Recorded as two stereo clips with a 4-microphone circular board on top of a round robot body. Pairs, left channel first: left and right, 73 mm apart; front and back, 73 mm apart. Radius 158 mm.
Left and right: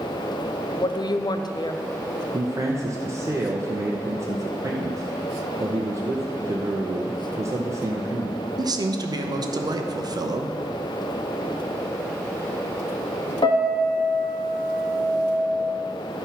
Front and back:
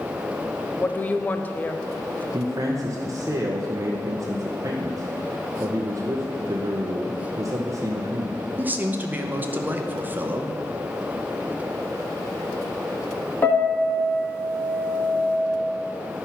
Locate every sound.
0.8 s a woman speaking: 70° left, 0.6 m
2.3 s a man speaking: 140° right, 0.9 m
8.6 s a man speaking: 115° right, 0.9 m
13.4 s a piano: 65° left, 1.6 m